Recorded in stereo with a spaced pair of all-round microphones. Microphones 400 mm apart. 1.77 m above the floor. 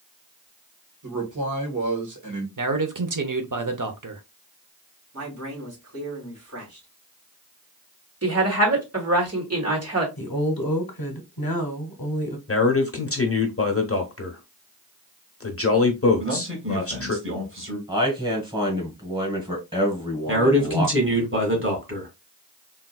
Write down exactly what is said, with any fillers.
The reply was an in- narrative continued by the doctor. My brain was clear and refreshed. He had a habit of writing in italics. The old oak had now only a... Narrative continued by the doctor. The jolly boats last trip. The officer. I can't find employment for everyone. Narrative continued by the doctor.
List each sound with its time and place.
1.0 s a man speaking: 50° right (ahead or behind), 1.3 m
2.6 s a man speaking: 50° right (ahead or behind), 0.7 m
5.1 s a man speaking: 45° right (ahead or behind), 2 m
8.2 s a woman speaking: 40° right (ahead or behind), 1.2 m
10.2 s a woman speaking: 60° left (ahead or behind), 1.0 m
12.5 s a man speaking: 35° left (ahead or behind), 0.9 m
16.2 s a man speaking: 30° right (ahead or behind), 1.9 m
17.9 s a man speaking: 10° right (ahead or behind), 1.6 m
20.3 s a man speaking: 30° right (ahead or behind), 1.8 m